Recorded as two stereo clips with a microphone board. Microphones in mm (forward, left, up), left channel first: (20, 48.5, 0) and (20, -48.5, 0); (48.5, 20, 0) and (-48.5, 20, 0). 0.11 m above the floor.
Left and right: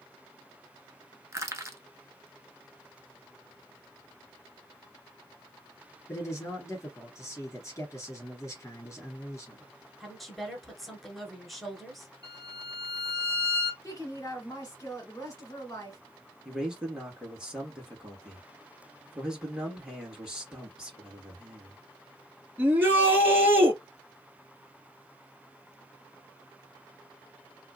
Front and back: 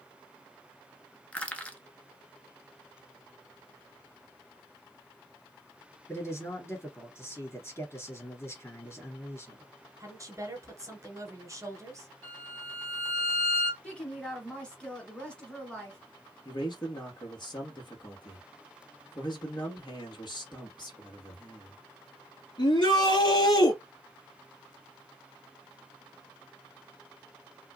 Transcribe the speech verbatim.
But it is not difficult to see that skepticism of this kind is unreasonable. Hadn't you better put something over your shoulders? You can eat out of my skillet the rest of her life. He raised the knocker with some difficulty, for his benumbed hands were stumps rather than hand. No!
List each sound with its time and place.
1.3 s crushing: 70° right, 0.7 m
6.1 s a man speaking: 45° left, 1.7 m
10.0 s a woman speaking: straight behind, 1.2 m
12.2 s a violin: 60° right, 1.1 m
13.8 s a woman speaking: 75° left, 2.0 m
16.4 s a man speaking: 10° right, 2 m
22.6 s a shout: 25° right, 1.9 m